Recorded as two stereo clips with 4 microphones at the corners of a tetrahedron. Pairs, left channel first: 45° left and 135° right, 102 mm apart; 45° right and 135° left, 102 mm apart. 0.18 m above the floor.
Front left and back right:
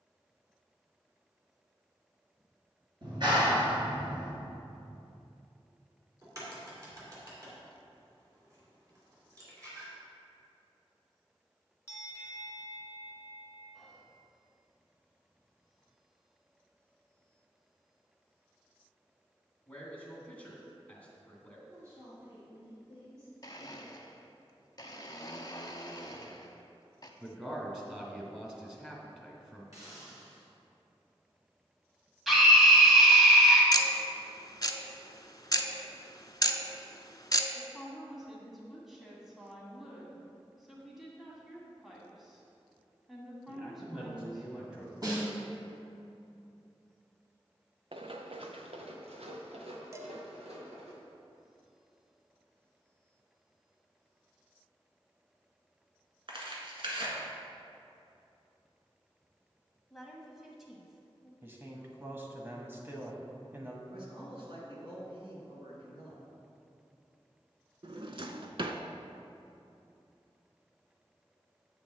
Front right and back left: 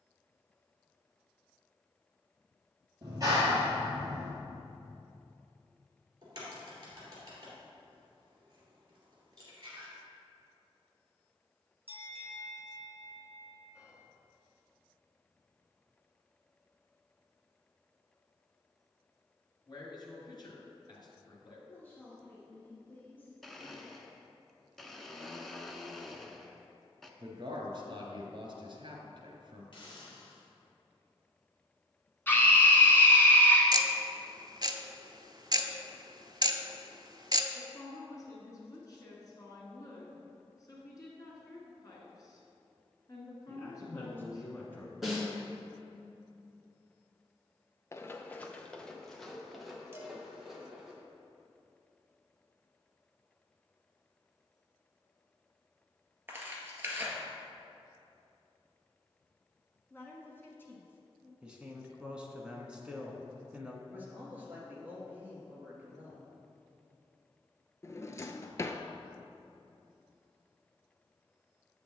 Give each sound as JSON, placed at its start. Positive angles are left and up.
{"t": 3.0, "sound": "a clap", "azimuth_deg": -175, "distance_m": 2.5}
{"t": 6.2, "sound": "a crack", "azimuth_deg": 175, "distance_m": 2.5}
{"t": 11.9, "sound": "a bell", "azimuth_deg": 150, "distance_m": 2.5}
{"t": 13.7, "sound": "whispering", "azimuth_deg": -40, "distance_m": 1.5}
{"t": 19.7, "sound": "a man speaking", "azimuth_deg": -25, "distance_m": 1.8}
{"t": 21.7, "sound": "a woman speaking", "azimuth_deg": -105, "distance_m": 1.5}
{"t": 23.4, "sound": "a blender", "azimuth_deg": 40, "distance_m": 0.6}
{"t": 27.2, "sound": "a man speaking", "azimuth_deg": 140, "distance_m": 1.6}
{"t": 29.7, "sound": "a hiss", "azimuth_deg": -80, "distance_m": 2.5}
{"t": 32.3, "sound": "a scream", "azimuth_deg": -50, "distance_m": 1.6}
{"t": 33.7, "sound": "ticking", "azimuth_deg": 95, "distance_m": 0.5}
{"t": 37.5, "sound": "a woman speaking", "azimuth_deg": -50, "distance_m": 1.8}
{"t": 43.5, "sound": "a man speaking", "azimuth_deg": -70, "distance_m": 1.4}
{"t": 45.0, "sound": "a snare drum", "azimuth_deg": -140, "distance_m": 2.0}
{"t": 47.9, "sound": "running footsteps", "azimuth_deg": -105, "distance_m": 0.7}
{"t": 49.9, "sound": "dishes clattering", "azimuth_deg": -175, "distance_m": 0.9}
{"t": 56.3, "sound": "tearing paper", "azimuth_deg": -160, "distance_m": 1.4}
{"t": 59.9, "sound": "a woman speaking", "azimuth_deg": -50, "distance_m": 1.2}
{"t": 61.4, "sound": "a man speaking", "azimuth_deg": -160, "distance_m": 1.0}
{"t": 63.9, "sound": "a man speaking", "azimuth_deg": -155, "distance_m": 2.5}
{"t": 67.8, "sound": "a drawer", "azimuth_deg": -105, "distance_m": 0.5}